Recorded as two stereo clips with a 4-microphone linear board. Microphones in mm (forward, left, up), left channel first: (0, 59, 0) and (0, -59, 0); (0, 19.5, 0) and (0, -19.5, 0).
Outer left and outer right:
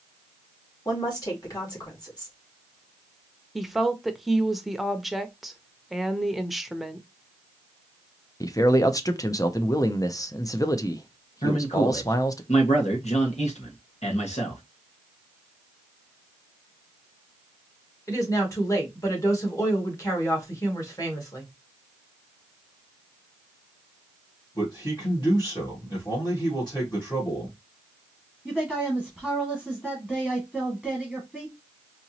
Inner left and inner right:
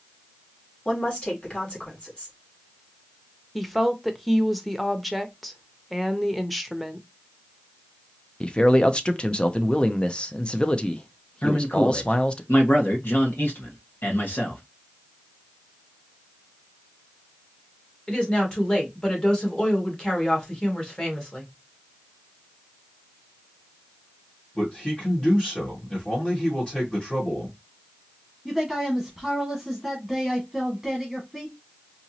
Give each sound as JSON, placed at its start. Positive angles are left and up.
{"t": 0.8, "sound": "a woman speaking", "side_deg": 30, "distance_m": 2.5}
{"t": 3.5, "sound": "a woman speaking", "side_deg": 0, "distance_m": 0.7}
{"t": 8.4, "sound": "a man speaking", "side_deg": 30, "distance_m": 0.7}
{"t": 11.4, "sound": "a man speaking", "side_deg": 65, "distance_m": 1.6}
{"t": 18.1, "sound": "a woman speaking", "side_deg": 25, "distance_m": 2.0}
{"t": 24.6, "sound": "a man speaking", "side_deg": 35, "distance_m": 2.5}
{"t": 28.4, "sound": "a man speaking", "side_deg": 5, "distance_m": 1.8}